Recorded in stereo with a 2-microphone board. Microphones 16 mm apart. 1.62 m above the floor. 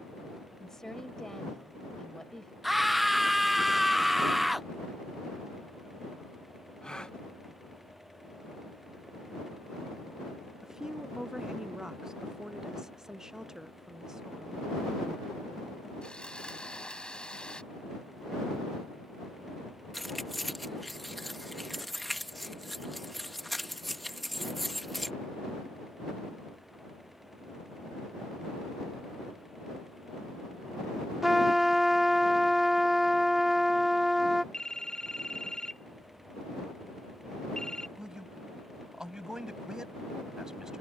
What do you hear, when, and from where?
0.6 s a woman speaking: 30° left (ahead or behind)
2.6 s a scream: 10° right (ahead or behind)
6.8 s a gasp: 65° left (ahead or behind)
10.6 s a woman speaking: 35° right (ahead or behind)
16.0 s sawing: 85° left
19.9 s keys jangling: 5° left (ahead or behind)
31.2 s a trumpet: 20° right (ahead or behind)
34.5 s a phone ringing: 60° left (ahead or behind)
38.0 s a man speaking: 45° right (ahead or behind)